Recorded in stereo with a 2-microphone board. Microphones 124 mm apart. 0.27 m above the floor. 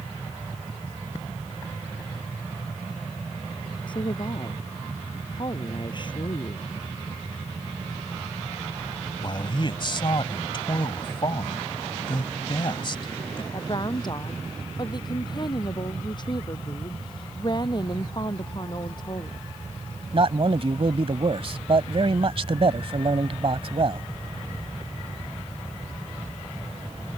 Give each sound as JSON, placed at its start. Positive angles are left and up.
{"t": 3.9, "sound": "a woman speaking", "side_deg": 40}
{"t": 9.2, "sound": "a man speaking", "side_deg": 40}
{"t": 13.5, "sound": "a woman speaking", "side_deg": 35}
{"t": 20.1, "sound": "a man speaking", "side_deg": -50}